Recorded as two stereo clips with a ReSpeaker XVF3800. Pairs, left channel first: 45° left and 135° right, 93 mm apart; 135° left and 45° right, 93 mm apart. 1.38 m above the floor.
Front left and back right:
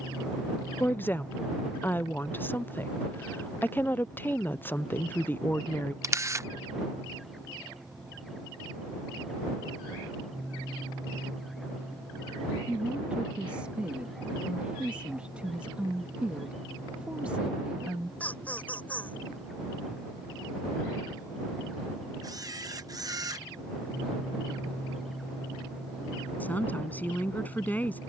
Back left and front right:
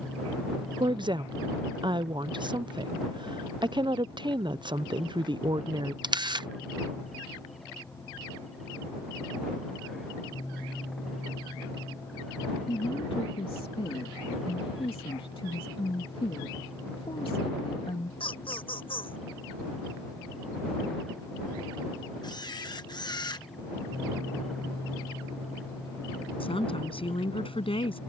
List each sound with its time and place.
0.8 s a woman speaking: 20° right
6.0 s a camera shutter: 80° right
12.7 s a woman speaking: 150° left
18.2 s laughter: 120° left
22.2 s a camera shutter: 175° left
26.4 s a woman speaking: 120° left